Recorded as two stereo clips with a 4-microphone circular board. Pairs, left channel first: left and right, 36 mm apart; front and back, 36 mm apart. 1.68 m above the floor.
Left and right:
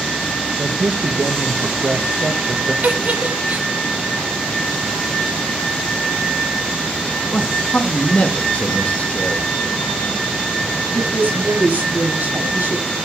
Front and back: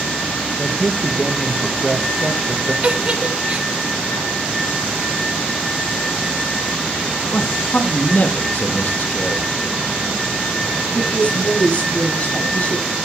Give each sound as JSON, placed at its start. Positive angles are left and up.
{"t": 0.6, "sound": "a man speaking", "azimuth_deg": -95, "distance_m": 2.0}
{"t": 2.8, "sound": "a giggle", "azimuth_deg": -125, "distance_m": 1.5}
{"t": 7.3, "sound": "a man speaking", "azimuth_deg": 40, "distance_m": 2.5}
{"t": 10.9, "sound": "a woman speaking", "azimuth_deg": -50, "distance_m": 9.0}